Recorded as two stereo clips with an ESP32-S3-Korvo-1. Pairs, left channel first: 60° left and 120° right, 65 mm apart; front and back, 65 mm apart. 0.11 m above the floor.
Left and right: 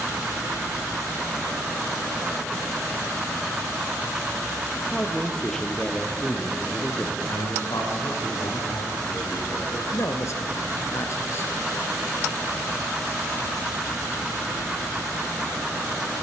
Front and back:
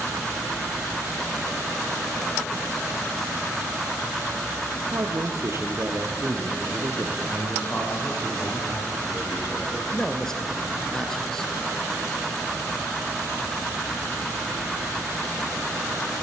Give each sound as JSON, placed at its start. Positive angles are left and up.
{"t": 4.9, "sound": "a man speaking", "azimuth_deg": 140, "distance_m": 2.5}
{"t": 7.3, "sound": "a man speaking", "azimuth_deg": 60, "distance_m": 8.0}
{"t": 9.9, "sound": "a man speaking", "azimuth_deg": 80, "distance_m": 1.9}